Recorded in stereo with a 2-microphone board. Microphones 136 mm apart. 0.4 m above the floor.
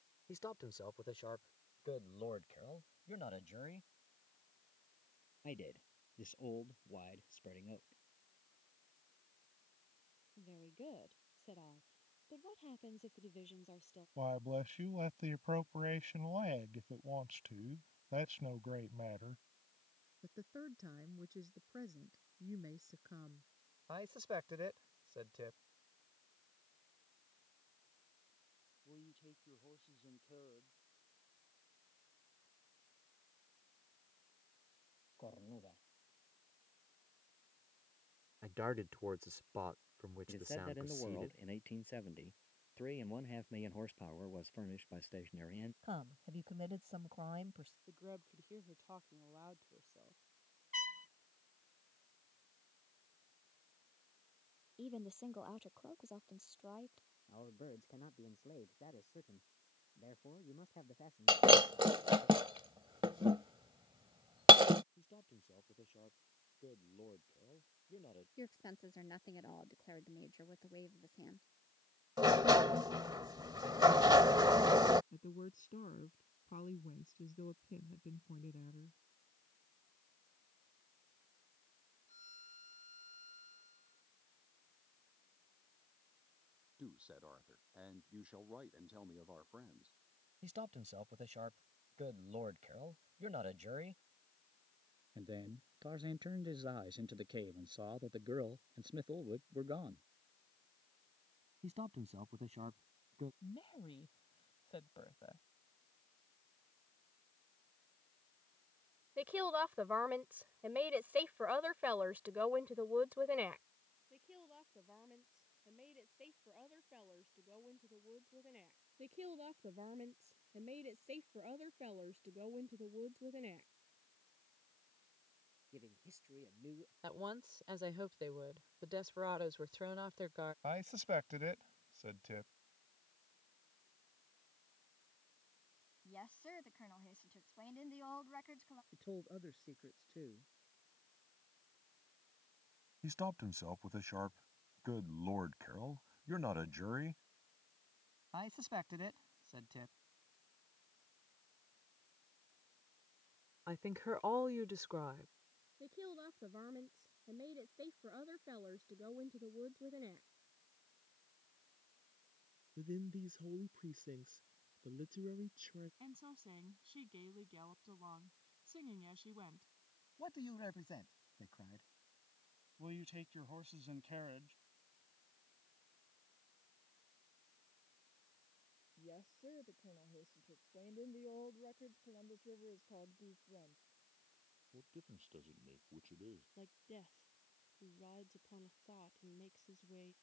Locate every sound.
0.3 s a man speaking: 20° left (ahead or behind); by 3.9 s 65° left (ahead or behind)
5.4 s a man speaking: 85° left
10.4 s a woman speaking: 50° left (ahead or behind)
14.2 s a man speaking: 65° right (ahead or behind)
20.2 s a woman speaking: 25° right (ahead or behind)
23.9 s a man speaking: 40° right (ahead or behind)
28.9 s a man speaking: 45° left (ahead or behind)
35.2 s a man speaking: 40° left (ahead or behind)
38.4 s a man speaking: 20° right (ahead or behind)
40.3 s a man speaking: 15° left (ahead or behind)
45.8 s a woman speaking: 55° right (ahead or behind)
47.9 s a woman speaking: 20° right (ahead or behind)
50.7 s a trumpet: 80° right
54.8 s a woman speaking: 5° right (ahead or behind)
57.3 s a man speaking: 55° left (ahead or behind)
61.3 s breaking glass: 40° right (ahead or behind)
65.0 s a man speaking: 45° left (ahead or behind)
68.4 s a woman speaking: 30° left (ahead or behind)
72.2 s a sliding door: 30° right (ahead or behind)
75.1 s a woman speaking: 70° left (ahead or behind)
82.1 s a violin: 60° left (ahead or behind)
86.8 s a man speaking: 10° right (ahead or behind)
90.4 s a man speaking: 60° right (ahead or behind)
95.2 s a man speaking: 35° right (ahead or behind)
101.6 s a man speaking: 55° right (ahead or behind)
103.4 s a woman speaking: 40° left (ahead or behind)
109.2 s a woman speaking: 10° right (ahead or behind)
114.1 s a woman speaking: 5° right (ahead or behind)
119.0 s a woman speaking: 55° right (ahead or behind)
125.7 s a man speaking: 20° right (ahead or behind)
127.0 s a woman speaking: 35° right (ahead or behind)
130.6 s a man speaking: 65° right (ahead or behind)
136.1 s a woman speaking: 10° left (ahead or behind)
138.9 s a man speaking: 5° left (ahead or behind)
143.0 s a man speaking: 20° right (ahead or behind)
148.3 s a man speaking: 35° right (ahead or behind)
153.7 s a woman speaking: 20° right (ahead or behind)
155.8 s a woman speaking: 30° right (ahead or behind)
162.8 s a woman speaking: 75° right (ahead or behind)
166.0 s a woman speaking: 40° right (ahead or behind)
170.2 s a man speaking: 35° left (ahead or behind)
172.8 s a man speaking: 50° right (ahead or behind)
179.0 s a woman speaking: 65° left (ahead or behind)
184.7 s a man speaking: 60° right (ahead or behind)
186.6 s a woman speaking: 65° left (ahead or behind)